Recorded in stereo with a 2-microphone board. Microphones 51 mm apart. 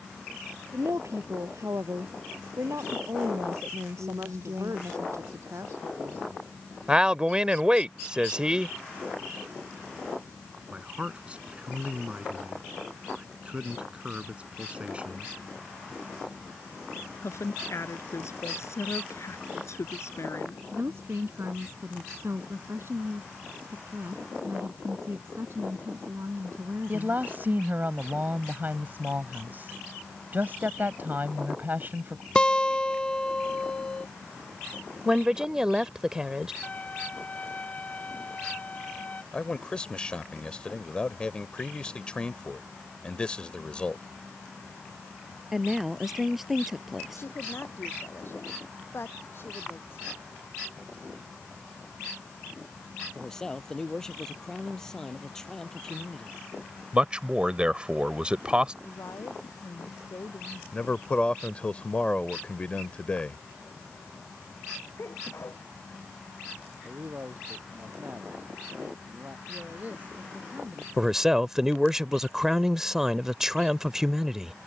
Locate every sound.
0.7 s a woman speaking: 75° right (ahead or behind)
4.0 s a woman speaking: 70° right (ahead or behind)
6.9 s a man speaking: 20° right (ahead or behind)
10.7 s a man speaking: 25° right (ahead or behind)
17.2 s a woman speaking: 70° left (ahead or behind)
20.7 s a woman speaking: 55° right (ahead or behind)
26.9 s a woman speaking: 40° right (ahead or behind)
32.4 s a guitar: 20° left (ahead or behind)
35.0 s a woman speaking: 15° right (ahead or behind)
36.6 s a violin: 30° left (ahead or behind)
39.3 s a man speaking: 20° left (ahead or behind)
45.5 s a woman speaking: 5° right (ahead or behind)
47.1 s a woman speaking: 50° left (ahead or behind)
53.1 s a man speaking: 10° left (ahead or behind)
56.9 s a man speaking: 20° right (ahead or behind)
58.8 s a woman speaking: 80° left
60.7 s a man speaking: 25° left (ahead or behind)
65.0 s a sneeze: 65° left (ahead or behind)
66.8 s a man speaking: 40° right (ahead or behind)
69.5 s a woman speaking: 35° right (ahead or behind)
71.0 s a man speaking: 10° right (ahead or behind)